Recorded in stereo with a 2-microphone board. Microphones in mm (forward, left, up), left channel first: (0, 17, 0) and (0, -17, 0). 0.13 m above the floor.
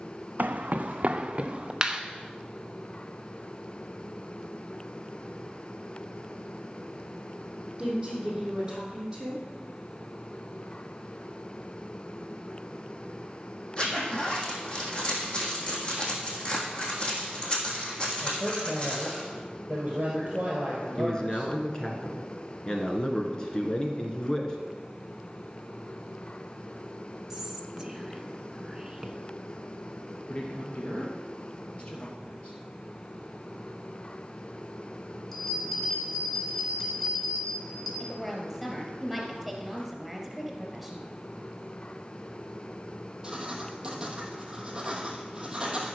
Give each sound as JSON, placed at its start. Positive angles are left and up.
{"t": 0.4, "sound": "footsteps", "side_deg": -60, "distance_m": 0.5}
{"t": 1.8, "sound": "a clap", "side_deg": -20, "distance_m": 0.9}
{"t": 7.8, "sound": "a woman speaking", "side_deg": -15, "distance_m": 4.5}
{"t": 13.8, "sound": "a zipper", "side_deg": 30, "distance_m": 3.0}
{"t": 18.2, "sound": "a man speaking", "side_deg": -35, "distance_m": 2.5}
{"t": 21.0, "sound": "a man speaking", "side_deg": 25, "distance_m": 1.6}
{"t": 27.3, "sound": "whispering", "side_deg": -10, "distance_m": 1.3}
{"t": 30.3, "sound": "a man speaking", "side_deg": 40, "distance_m": 2.5}
{"t": 35.3, "sound": "a bell", "side_deg": 5, "distance_m": 3.0}
{"t": 38.0, "sound": "a woman speaking", "side_deg": 5, "distance_m": 2.5}
{"t": 43.2, "sound": "writing", "side_deg": -20, "distance_m": 1.7}